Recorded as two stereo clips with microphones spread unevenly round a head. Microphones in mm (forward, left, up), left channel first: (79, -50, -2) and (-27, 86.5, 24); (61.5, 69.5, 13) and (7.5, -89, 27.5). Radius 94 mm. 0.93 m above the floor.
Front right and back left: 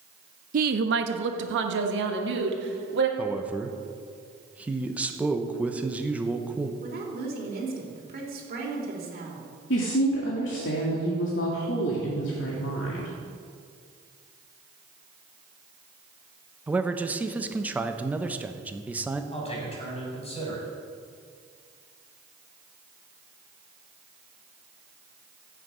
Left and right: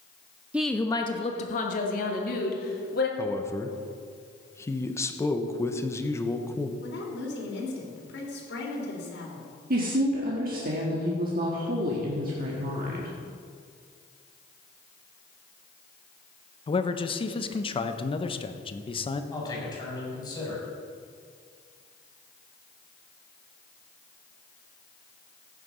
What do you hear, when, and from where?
0.5 s a woman speaking: 165° left, 0.6 m; by 3.1 s 105° left, 2.5 m
3.2 s a man speaking: 35° left, 0.9 m
6.8 s a woman speaking: 95° left, 3 m
9.7 s a woman speaking: 70° right, 1.5 m
16.7 s a man speaking: 40° left, 0.8 m
19.3 s a man speaking: 5° left, 5.5 m